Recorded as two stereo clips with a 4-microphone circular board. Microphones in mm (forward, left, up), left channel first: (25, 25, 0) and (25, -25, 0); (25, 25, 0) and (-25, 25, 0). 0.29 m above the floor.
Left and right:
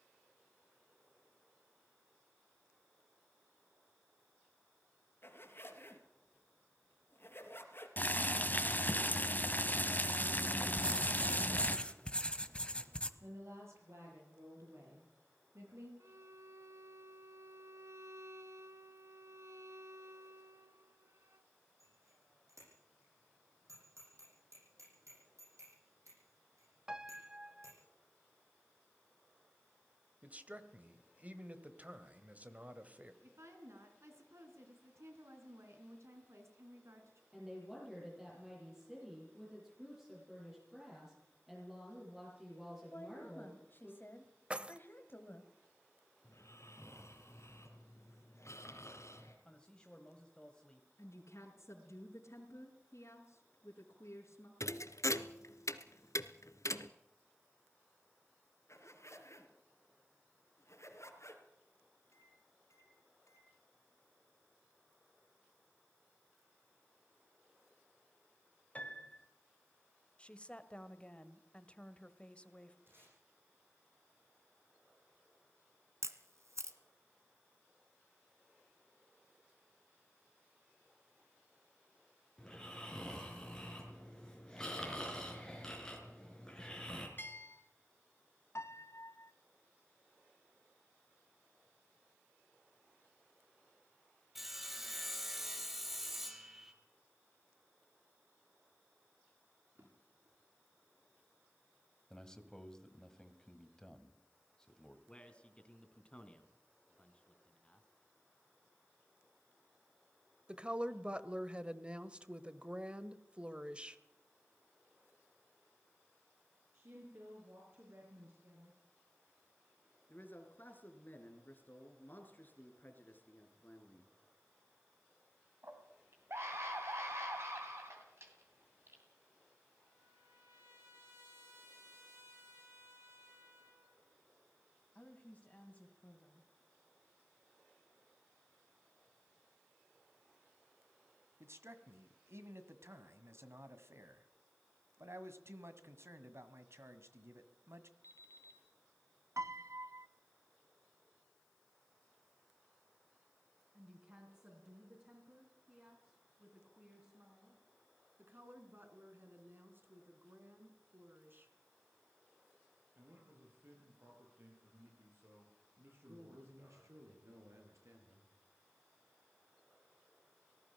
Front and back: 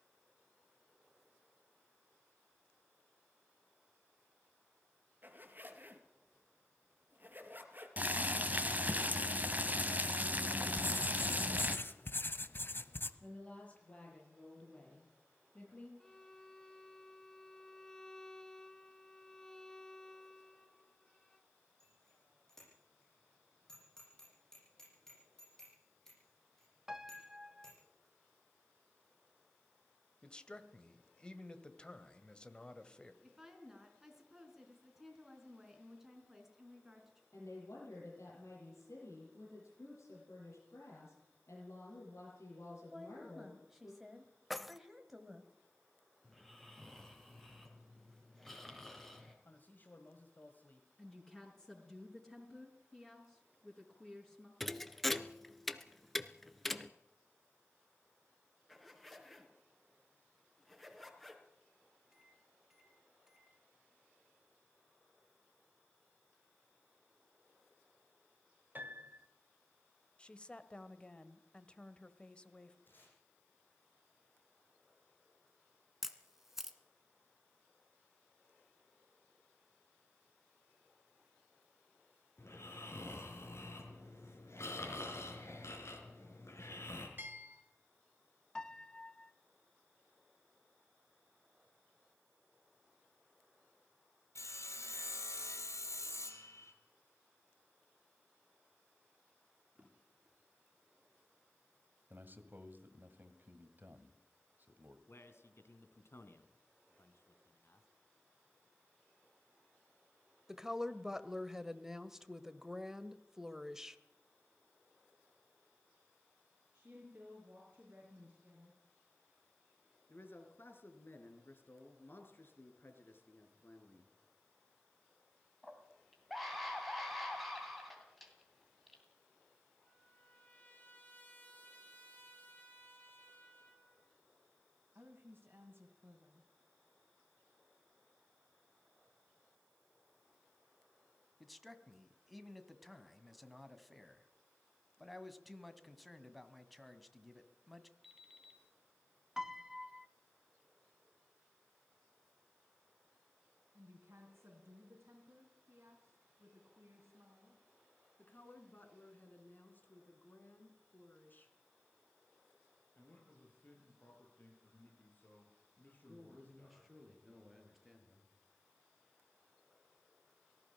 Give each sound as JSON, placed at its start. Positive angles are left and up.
{"t": 5.2, "sound": "a zipper", "azimuth_deg": 130, "distance_m": 2.5}
{"t": 8.0, "sound": "boiling", "azimuth_deg": 135, "distance_m": 1.6}
{"t": 10.8, "sound": "writing", "azimuth_deg": 30, "distance_m": 1.1}
{"t": 13.2, "sound": "a woman speaking", "azimuth_deg": -60, "distance_m": 8.0}
{"t": 16.0, "sound": "a violin", "azimuth_deg": -75, "distance_m": 1.0}
{"t": 21.8, "sound": "a bicycle bell", "azimuth_deg": -80, "distance_m": 10.0}
{"t": 26.9, "sound": "a piano", "azimuth_deg": -130, "distance_m": 0.6}
{"t": 30.2, "sound": "a man speaking", "azimuth_deg": -55, "distance_m": 1.6}
{"t": 33.2, "sound": "a woman speaking", "azimuth_deg": -100, "distance_m": 4.0}
{"t": 37.3, "sound": "a woman speaking", "azimuth_deg": -5, "distance_m": 10.0}
{"t": 42.9, "sound": "a woman speaking", "azimuth_deg": 100, "distance_m": 1.9}
{"t": 44.5, "sound": "keys jangling", "azimuth_deg": -95, "distance_m": 0.6}
{"t": 46.2, "sound": "snoring", "azimuth_deg": 85, "distance_m": 4.0}
{"t": 49.5, "sound": "a man speaking", "azimuth_deg": 25, "distance_m": 1.8}
{"t": 51.0, "sound": "a woman speaking", "azimuth_deg": 80, "distance_m": 5.0}
{"t": 54.6, "sound": "a thud", "azimuth_deg": 90, "distance_m": 1.1}
{"t": 58.7, "sound": "a zipper", "azimuth_deg": 85, "distance_m": 4.5}
{"t": 62.1, "sound": "a microwave", "azimuth_deg": 100, "distance_m": 6.0}
{"t": 68.8, "sound": "a piano", "azimuth_deg": 145, "distance_m": 2.5}
{"t": 70.2, "sound": "a woman speaking", "azimuth_deg": 50, "distance_m": 1.4}
{"t": 72.9, "sound": "tape being pulled", "azimuth_deg": -45, "distance_m": 9.5}
{"t": 76.0, "sound": "a camera shutter", "azimuth_deg": -95, "distance_m": 1.6}
{"t": 82.4, "sound": "snoring", "azimuth_deg": 15, "distance_m": 5.0}
{"t": 87.2, "sound": "a bell", "azimuth_deg": 135, "distance_m": 2.5}
{"t": 88.5, "sound": "a piano", "azimuth_deg": 75, "distance_m": 0.9}
{"t": 94.3, "sound": "sawing", "azimuth_deg": -5, "distance_m": 3.0}
{"t": 99.8, "sound": "a drawer", "azimuth_deg": -125, "distance_m": 8.5}
{"t": 102.1, "sound": "a man speaking", "azimuth_deg": 165, "distance_m": 2.0}
{"t": 105.1, "sound": "a man speaking", "azimuth_deg": 25, "distance_m": 2.5}
{"t": 110.5, "sound": "a woman speaking", "azimuth_deg": -115, "distance_m": 1.0}
{"t": 116.7, "sound": "a woman speaking", "azimuth_deg": -120, "distance_m": 5.5}
{"t": 120.1, "sound": "a man speaking", "azimuth_deg": 40, "distance_m": 3.5}
{"t": 125.6, "sound": "a scream", "azimuth_deg": -90, "distance_m": 2.5}
{"t": 129.8, "sound": "a trumpet", "azimuth_deg": -55, "distance_m": 6.5}
{"t": 134.9, "sound": "a woman speaking", "azimuth_deg": 145, "distance_m": 2.5}
{"t": 141.4, "sound": "a man speaking", "azimuth_deg": -90, "distance_m": 1.7}
{"t": 148.0, "sound": "an alarm clock", "azimuth_deg": 95, "distance_m": 3.0}
{"t": 149.4, "sound": "a piano", "azimuth_deg": -100, "distance_m": 0.5}
{"t": 153.7, "sound": "a woman speaking", "azimuth_deg": -140, "distance_m": 3.5}
{"t": 158.2, "sound": "a woman speaking", "azimuth_deg": -45, "distance_m": 3.0}
{"t": 162.9, "sound": "a man speaking", "azimuth_deg": -50, "distance_m": 6.5}
{"t": 166.1, "sound": "a man speaking", "azimuth_deg": -90, "distance_m": 5.5}